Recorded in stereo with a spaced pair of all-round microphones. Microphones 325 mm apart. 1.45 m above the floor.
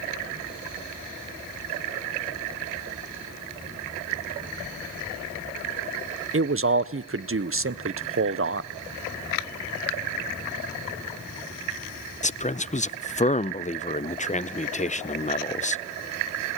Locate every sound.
6.3 s a man speaking: 40° right (ahead or behind), 0.7 m
12.2 s a man speaking: 20° left (ahead or behind), 0.5 m